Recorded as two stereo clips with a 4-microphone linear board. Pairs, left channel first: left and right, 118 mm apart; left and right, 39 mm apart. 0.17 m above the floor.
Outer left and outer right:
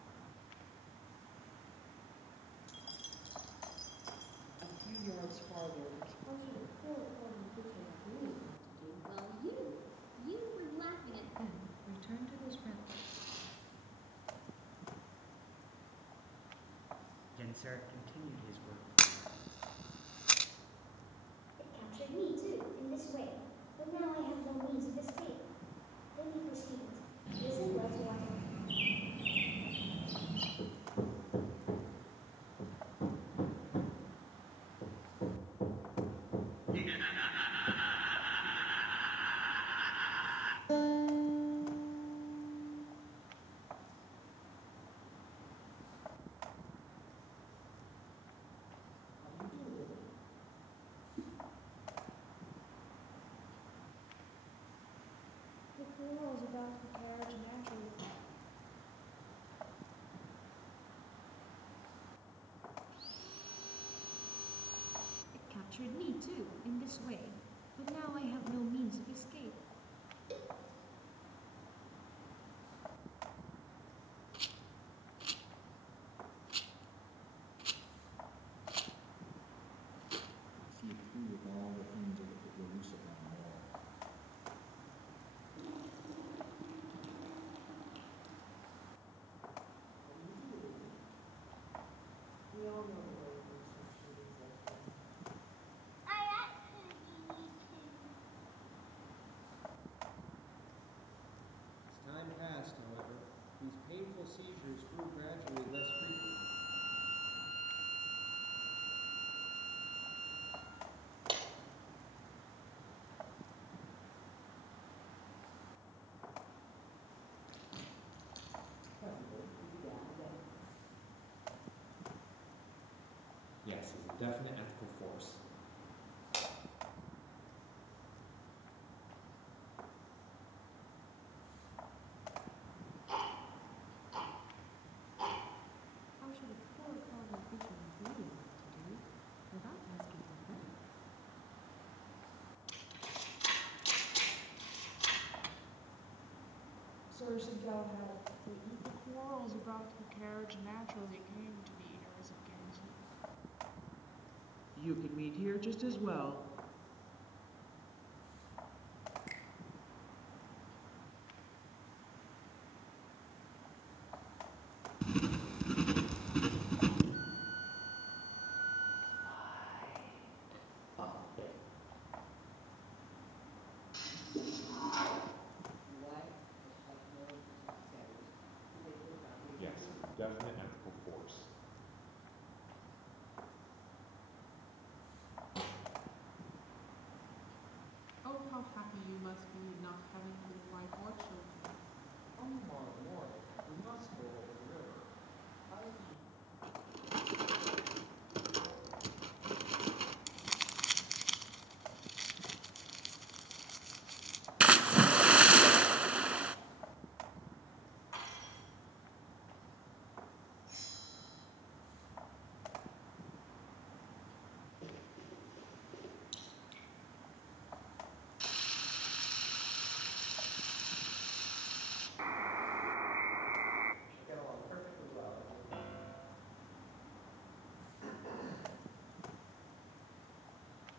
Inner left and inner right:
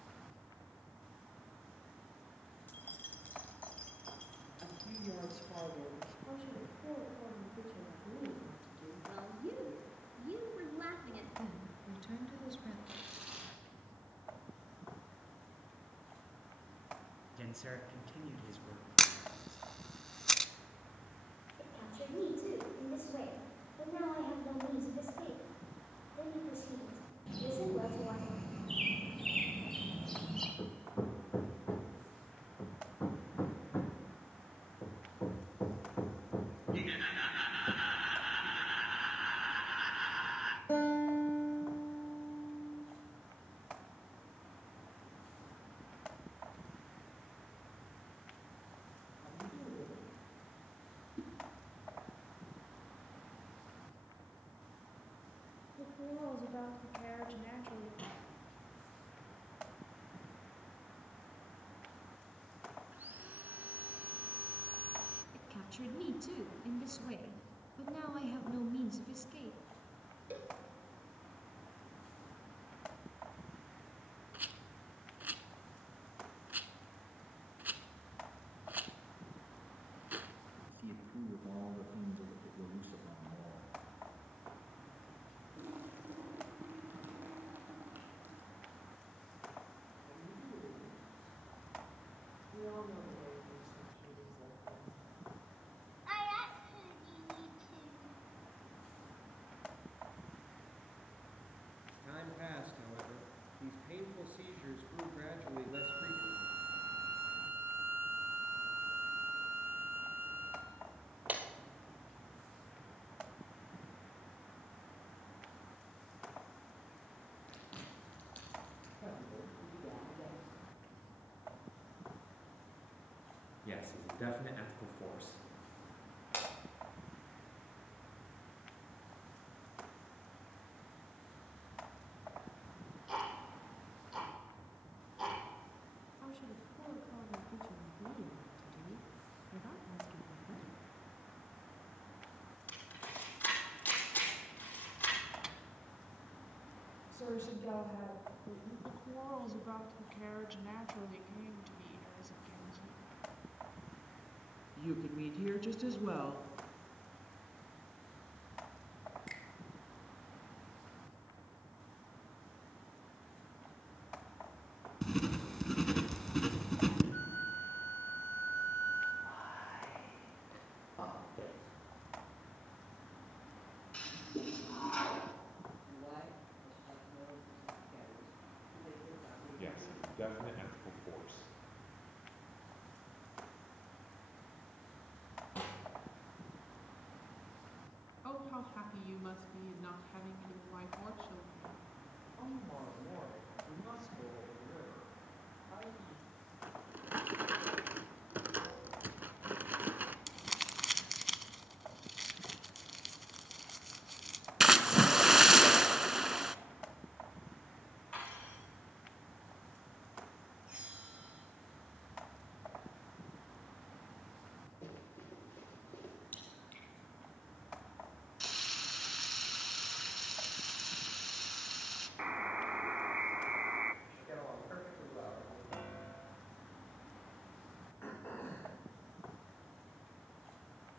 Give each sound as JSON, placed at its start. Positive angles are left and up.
{"t": 2.7, "sound": "keys jangling", "side_deg": 60, "distance_m": 1.4}
{"t": 4.6, "sound": "a woman speaking", "side_deg": 0, "distance_m": 3.0}
{"t": 6.3, "sound": "a woman speaking", "side_deg": -25, "distance_m": 4.5}
{"t": 9.1, "sound": "a woman speaking", "side_deg": -45, "distance_m": 2.0}
{"t": 11.4, "sound": "a woman speaking", "side_deg": -10, "distance_m": 2.0}
{"t": 12.9, "sound": "tearing paper", "side_deg": -20, "distance_m": 6.0}
{"t": 17.4, "sound": "a man speaking", "side_deg": -10, "distance_m": 2.5}
{"t": 19.0, "sound": "a camera shutter", "side_deg": 10, "distance_m": 0.5}
{"t": 21.6, "sound": "a woman speaking", "side_deg": 70, "distance_m": 9.5}
{"t": 27.3, "sound": "a bird", "side_deg": 15, "distance_m": 2.5}
{"t": 30.6, "sound": "hammering", "side_deg": 75, "distance_m": 1.7}
{"t": 36.7, "sound": "laughter", "side_deg": -10, "distance_m": 1.6}
{"t": 40.7, "sound": "a guitar", "side_deg": 65, "distance_m": 5.0}
{"t": 45.4, "sound": "footsteps", "side_deg": 5, "distance_m": 1.0}
{"t": 49.2, "sound": "a woman speaking", "side_deg": 65, "distance_m": 8.5}
{"t": 51.2, "sound": "a whoosh", "side_deg": -35, "distance_m": 2.5}
{"t": 55.8, "sound": "a woman speaking", "side_deg": 45, "distance_m": 3.0}
{"t": 58.0, "sound": "knocking", "side_deg": 40, "distance_m": 4.0}
{"t": 62.9, "sound": "sawing", "side_deg": -55, "distance_m": 0.8}
{"t": 65.3, "sound": "a woman speaking", "side_deg": 10, "distance_m": 1.6}
{"t": 70.3, "sound": "a cowbell", "side_deg": -60, "distance_m": 2.0}
{"t": 74.3, "sound": "a rattle", "side_deg": -55, "distance_m": 0.6}
{"t": 80.6, "sound": "a man speaking", "side_deg": -55, "distance_m": 2.5}
{"t": 85.6, "sound": "a splash", "side_deg": -65, "distance_m": 2.5}
{"t": 90.0, "sound": "a woman speaking", "side_deg": -15, "distance_m": 9.5}
{"t": 96.1, "sound": "a child speaking", "side_deg": -15, "distance_m": 1.3}
{"t": 101.9, "sound": "a man speaking", "side_deg": -40, "distance_m": 3.0}
{"t": 105.7, "sound": "a violin", "side_deg": -70, "distance_m": 2.5}
{"t": 111.3, "sound": "breaking glass", "side_deg": -45, "distance_m": 2.0}
{"t": 117.5, "sound": "chewing", "side_deg": 35, "distance_m": 6.0}
{"t": 119.0, "sound": "a man speaking", "side_deg": 30, "distance_m": 4.5}
{"t": 123.7, "sound": "a man speaking", "side_deg": 55, "distance_m": 3.0}
{"t": 126.3, "sound": "breaking glass", "side_deg": 65, "distance_m": 5.0}
{"t": 132.6, "sound": "ticking", "side_deg": -10, "distance_m": 7.5}
{"t": 136.2, "sound": "a woman speaking", "side_deg": 5, "distance_m": 1.6}
{"t": 142.7, "sound": "a camera shutter", "side_deg": 60, "distance_m": 6.5}
{"t": 145.4, "sound": "a microwave", "side_deg": -15, "distance_m": 1.1}
{"t": 147.1, "sound": "a woman speaking", "side_deg": 60, "distance_m": 5.5}
{"t": 148.8, "sound": "a woman speaking", "side_deg": 0, "distance_m": 1.4}
{"t": 154.8, "sound": "a woman speaking", "side_deg": 5, "distance_m": 1.7}
{"t": 159.3, "sound": "a finger snap", "side_deg": 25, "distance_m": 2.5}
{"t": 165.0, "sound": "writing", "side_deg": 10, "distance_m": 0.9}
{"t": 167.1, "sound": "a flute", "side_deg": 65, "distance_m": 2.5}
{"t": 169.2, "sound": "whispering", "side_deg": 70, "distance_m": 5.0}
{"t": 173.9, "sound": "a toilet flushing", "side_deg": 35, "distance_m": 1.7}
{"t": 175.9, "sound": "a man speaking", "side_deg": 0, "distance_m": 3.5}
{"t": 179.6, "sound": "a man speaking", "side_deg": 45, "distance_m": 3.0}
{"t": 185.6, "sound": "knocking", "side_deg": 45, "distance_m": 3.5}
{"t": 188.2, "sound": "a woman speaking", "side_deg": 35, "distance_m": 1.3}
{"t": 192.4, "sound": "a man speaking", "side_deg": 0, "distance_m": 6.5}
{"t": 196.6, "sound": "a drawer", "side_deg": -60, "distance_m": 0.5}
{"t": 200.3, "sound": "crumpling", "side_deg": 0, "distance_m": 0.6}
{"t": 204.6, "sound": "a splash", "side_deg": -10, "distance_m": 0.6}
{"t": 208.1, "sound": "cutlery clinking", "side_deg": 30, "distance_m": 8.0}
{"t": 210.7, "sound": "a bell", "side_deg": -25, "distance_m": 5.0}
{"t": 214.8, "sound": "running footsteps", "side_deg": 80, "distance_m": 4.5}
{"t": 216.3, "sound": "a crack", "side_deg": 50, "distance_m": 6.0}
{"t": 218.4, "sound": "frying", "side_deg": 10, "distance_m": 1.2}
{"t": 222.2, "sound": "a buzzer", "side_deg": -30, "distance_m": 0.6}
{"t": 224.0, "sound": "a man speaking", "side_deg": 70, "distance_m": 9.5}
{"t": 225.7, "sound": "a piano", "side_deg": 75, "distance_m": 2.5}
{"t": 228.0, "sound": "throat clearing", "side_deg": 85, "distance_m": 5.0}